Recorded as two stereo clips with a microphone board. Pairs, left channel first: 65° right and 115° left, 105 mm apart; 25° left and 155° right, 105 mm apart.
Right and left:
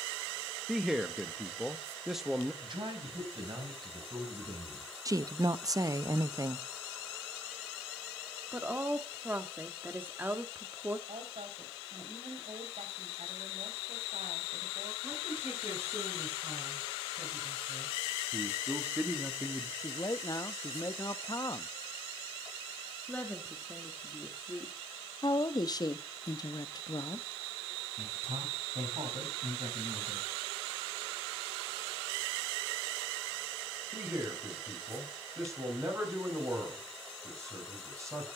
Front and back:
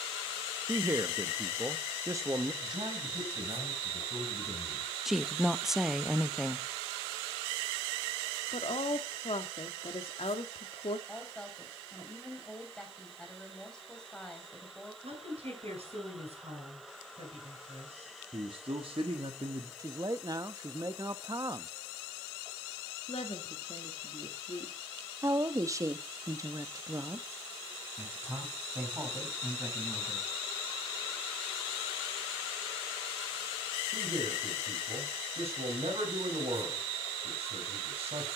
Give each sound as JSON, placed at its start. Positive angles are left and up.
{"t": 0.7, "sound": "a man speaking", "azimuth_deg": -160, "distance_m": 0.9}
{"t": 2.6, "sound": "a man speaking", "azimuth_deg": 155, "distance_m": 4.0}
{"t": 5.0, "sound": "a woman speaking", "azimuth_deg": 120, "distance_m": 0.6}
{"t": 8.5, "sound": "a woman speaking", "azimuth_deg": 40, "distance_m": 1.3}
{"t": 11.1, "sound": "a woman speaking", "azimuth_deg": 105, "distance_m": 3.5}
{"t": 15.0, "sound": "a woman speaking", "azimuth_deg": 180, "distance_m": 6.0}
{"t": 18.3, "sound": "a man speaking", "azimuth_deg": -175, "distance_m": 1.5}
{"t": 19.8, "sound": "a man speaking", "azimuth_deg": -115, "distance_m": 0.6}
{"t": 23.1, "sound": "a woman speaking", "azimuth_deg": 10, "distance_m": 1.8}
{"t": 25.2, "sound": "a woman speaking", "azimuth_deg": -105, "distance_m": 0.8}
{"t": 28.0, "sound": "a man speaking", "azimuth_deg": 135, "distance_m": 5.5}
{"t": 33.9, "sound": "a man speaking", "azimuth_deg": 175, "distance_m": 3.5}